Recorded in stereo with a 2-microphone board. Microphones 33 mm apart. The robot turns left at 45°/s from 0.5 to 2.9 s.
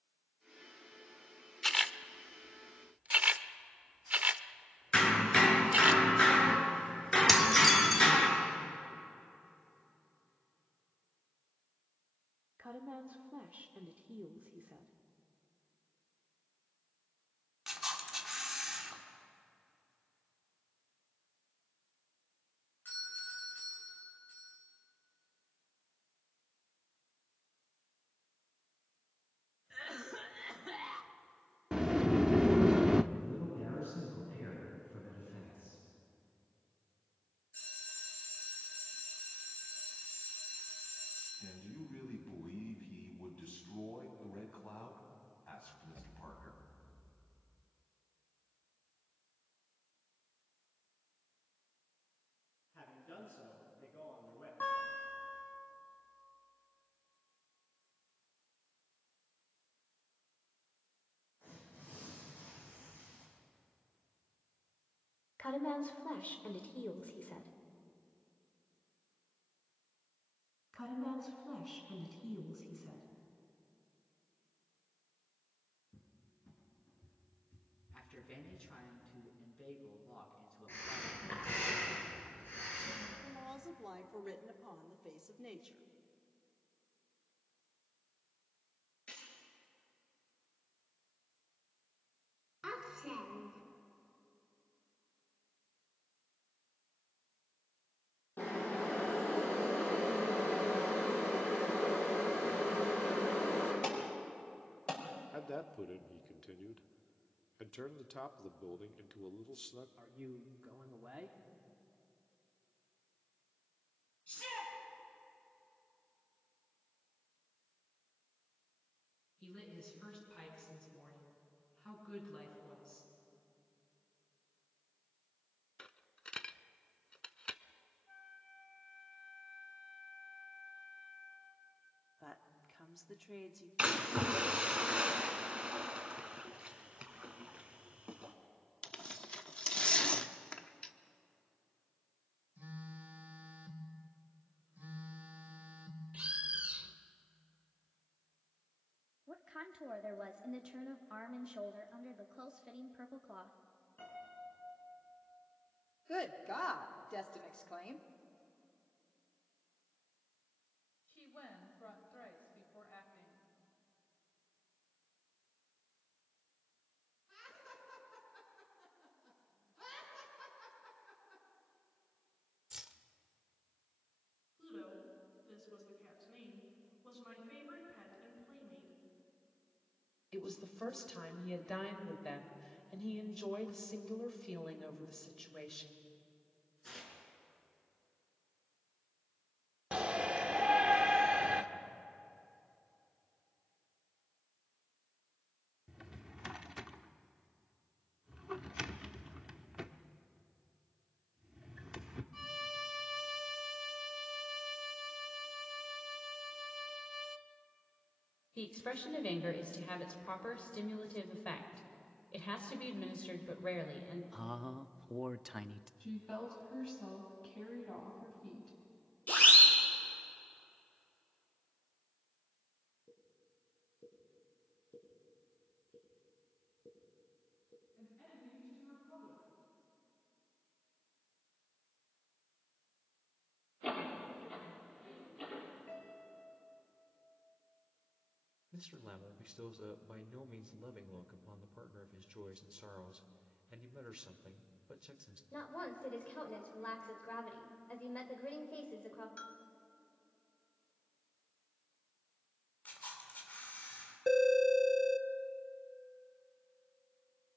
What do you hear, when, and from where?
1.6 s a camera shutter: 10° left (ahead or behind), 0.6 m; by 5.9 s 50° right (ahead or behind), 0.6 m
4.9 s hammering: 35° left (ahead or behind), 4 m
7.3 s dishes clattering: 5° left (ahead or behind), 2.5 m
12.6 s a woman speaking: 55° right (ahead or behind), 1.1 m
17.7 s a camera shutter: 10° right (ahead or behind), 1.8 m
22.9 s a doorbell: 70° left (ahead or behind), 8.5 m
29.7 s a cough: 20° right (ahead or behind), 0.9 m
31.7 s a sliding door: 20° right (ahead or behind), 0.6 m
33.1 s a man speaking: 85° left, 7 m
37.5 s a bell: 65° left (ahead or behind), 6.5 m
41.4 s a man speaking: 50° left (ahead or behind), 4.5 m
46.0 s an explosion: 60° right (ahead or behind), 1.0 m
52.7 s a man speaking: 80° left, 6 m
54.6 s a guitar: 80° left, 6 m
61.4 s tearing paper: 70° left (ahead or behind), 7.5 m
65.4 s a woman speaking: 50° left (ahead or behind), 1.8 m
70.7 s a woman speaking: 5° left (ahead or behind), 6 m
75.9 s a cupboard door: 60° left (ahead or behind), 5 m
77.9 s a man speaking: 35° left (ahead or behind), 5.5 m
80.7 s breathing: 80° left, 8 m
83.2 s a woman speaking: 15° right (ahead or behind), 1.7 m
89.1 s keys jangling: 40° left (ahead or behind), 7 m
92.6 s a child speaking: 20° right (ahead or behind), 3.5 m
98.4 s boiling: 90° left, 7 m
103.8 s an alarm: 30° left (ahead or behind), 4.5 m
105.3 s a man speaking: 20° left (ahead or behind), 0.9 m
110.0 s a man speaking: 40° right (ahead or behind), 1.5 m
114.3 s a shout: 45° left (ahead or behind), 7 m
119.4 s a woman speaking: 30° left (ahead or behind), 8 m
125.8 s a dropped coin: 30° left (ahead or behind), 0.6 m
128.1 s a flute: 20° left (ahead or behind), 4 m
132.2 s a woman speaking: 5° right (ahead or behind), 1.3 m
133.8 s a splash: 30° right (ahead or behind), 1.9 m
138.8 s tearing paper: 30° left (ahead or behind), 0.8 m
142.6 s a phone buzzing: 70° right (ahead or behind), 2 m
146.1 s a bird: 40° right (ahead or behind), 0.8 m
149.3 s a woman speaking: 25° right (ahead or behind), 1.0 m
154.0 s a piano: 75° left (ahead or behind), 6 m
156.1 s a woman speaking: 25° left (ahead or behind), 1.5 m
161.1 s a woman speaking: 65° left (ahead or behind), 3.5 m
167.3 s laughter: 15° left (ahead or behind), 6.5 m
172.7 s keys jangling: 15° right (ahead or behind), 0.9 m
174.6 s a woman speaking: 5° left (ahead or behind), 6 m
180.3 s a woman speaking: 15° left (ahead or behind), 2.5 m
186.8 s tearing paper: 25° left (ahead or behind), 4.5 m
189.9 s a shout: 35° right (ahead or behind), 1.2 m
195.9 s a drawer: 20° right (ahead or behind), 0.8 m
202.3 s a violin: 15° right (ahead or behind), 0.7 m
208.6 s a woman speaking: 40° left (ahead or behind), 2 m
214.3 s a man speaking: 10° right (ahead or behind), 0.6 m
216.0 s a woman speaking: 20° left (ahead or behind), 3.5 m
219.3 s a siren: 60° left (ahead or behind), 4 m
223.1 s a pop: 70° left (ahead or behind), 6.5 m
228.0 s a woman speaking: 70° left (ahead or behind), 9 m
233.8 s a door slam: 20° left (ahead or behind), 8.5 m
235.9 s a piano: 60° left (ahead or behind), 3.5 m
238.7 s a man speaking: 25° right (ahead or behind), 1.4 m
245.5 s a woman speaking: 45° left (ahead or behind), 2.5 m
249.4 s a bell: 40° left (ahead or behind), 1.1 m
252.8 s a camera shutter: 60° left (ahead or behind), 2 m
254.3 s a phone ringing: 5° right (ahead or behind), 0.9 m